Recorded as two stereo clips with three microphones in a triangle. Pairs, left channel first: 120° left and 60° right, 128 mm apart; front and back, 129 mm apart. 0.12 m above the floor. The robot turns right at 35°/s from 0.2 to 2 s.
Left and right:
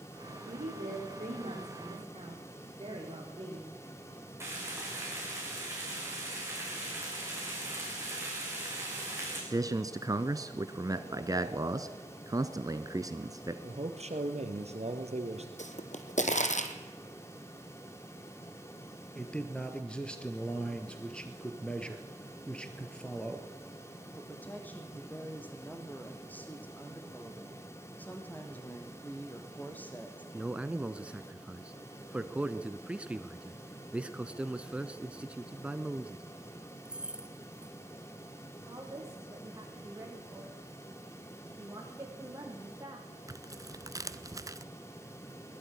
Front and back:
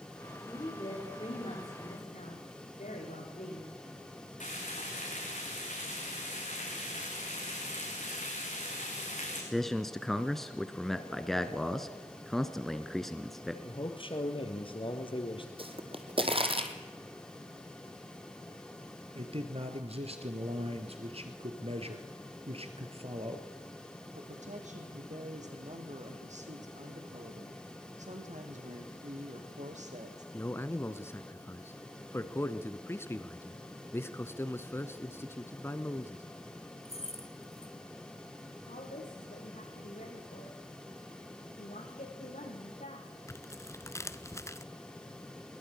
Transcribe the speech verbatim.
We lived three months on this town. Very well pleased. Petitions to Congress, which were met by gag laws, constantly increasing in severity. The whole Shaolin as long as they wished. It did not exist in lines which you could measure, which you could follow. The protection varies the number of suits undergoing. Sometimes when three or four sets. No animals are sacrificed, for according to the priestly writer, this custom was first instituted by Moses. All this is what you have to be ready for. You want to get through London fast.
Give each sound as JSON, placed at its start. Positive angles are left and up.
{"t": 0.5, "sound": "a woman speaking", "azimuth_deg": -70, "distance_m": 8.5}
{"t": 4.4, "sound": "frying", "azimuth_deg": 10, "distance_m": 7.5}
{"t": 9.5, "sound": "a man speaking", "azimuth_deg": -85, "distance_m": 1.2}
{"t": 13.6, "sound": "a man speaking", "azimuth_deg": -40, "distance_m": 3.5}
{"t": 15.6, "sound": "a pop", "azimuth_deg": 135, "distance_m": 2.0}
{"t": 19.1, "sound": "a man speaking", "azimuth_deg": -160, "distance_m": 3.0}
{"t": 24.1, "sound": "a woman speaking", "azimuth_deg": -165, "distance_m": 4.5}
{"t": 30.3, "sound": "a man speaking", "azimuth_deg": 0, "distance_m": 1.1}
{"t": 36.9, "sound": "keys jangling", "azimuth_deg": 20, "distance_m": 1.4}
{"t": 38.7, "sound": "a woman speaking", "azimuth_deg": 5, "distance_m": 9.0}
{"t": 43.3, "sound": "tearing paper", "azimuth_deg": -40, "distance_m": 0.8}